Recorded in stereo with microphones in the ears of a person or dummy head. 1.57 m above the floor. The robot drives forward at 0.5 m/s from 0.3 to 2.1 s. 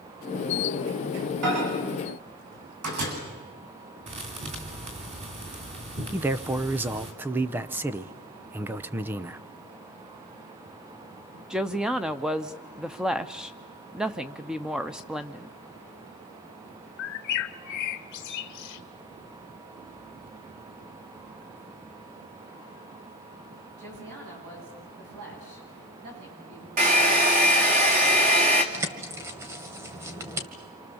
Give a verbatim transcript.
He therefore resolved to leave that city and go to Medina. Josiana was the flesh. Nothing could be more resplendent. Josiana was the flesh. Nothing could be more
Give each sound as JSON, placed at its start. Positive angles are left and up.
{"t": 1.4, "sound": "a microwave", "side_deg": -65, "distance_m": 8.0}
{"t": 4.1, "sound": "a thud", "side_deg": -35, "distance_m": 3.5}
{"t": 6.1, "sound": "a man speaking", "side_deg": -10, "distance_m": 0.9}
{"t": 11.5, "sound": "a woman speaking", "side_deg": 0, "distance_m": 0.8}
{"t": 17.0, "sound": "a bird", "side_deg": 65, "distance_m": 0.9}
{"t": 23.8, "sound": "a woman speaking", "side_deg": -70, "distance_m": 9.5}
{"t": 26.8, "sound": "a hair dryer", "side_deg": -40, "distance_m": 3.0}
{"t": 28.7, "sound": "a bird", "side_deg": -15, "distance_m": 2.0}